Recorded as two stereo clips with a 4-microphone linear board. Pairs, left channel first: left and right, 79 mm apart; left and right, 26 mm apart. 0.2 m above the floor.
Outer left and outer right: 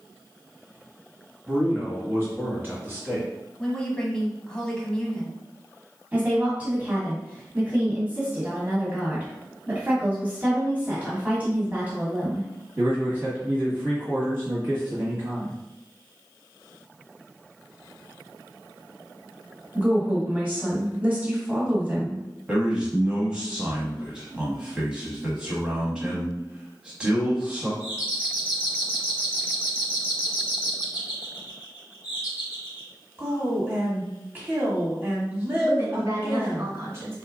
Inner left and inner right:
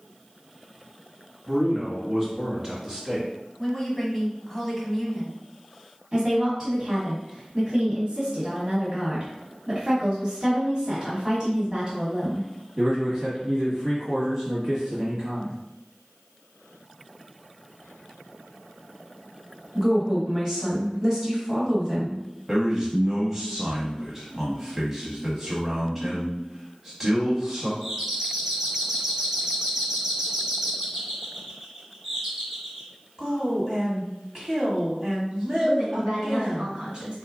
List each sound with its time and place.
1.4 s a man speaking: 25° right (ahead or behind), 1.8 m
3.6 s a woman speaking: 10° left (ahead or behind), 1.0 m
6.1 s a woman speaking: 20° right (ahead or behind), 1.3 m
12.8 s a man speaking: 25° right (ahead or behind), 1.3 m
19.8 s a woman speaking: 20° right (ahead or behind), 1.4 m
22.5 s a man speaking: 15° right (ahead or behind), 1.0 m
27.8 s a doorbell: 20° right (ahead or behind), 1.8 m
33.2 s a woman speaking: 25° right (ahead or behind), 1.6 m
35.6 s a woman speaking: 35° right (ahead or behind), 1.8 m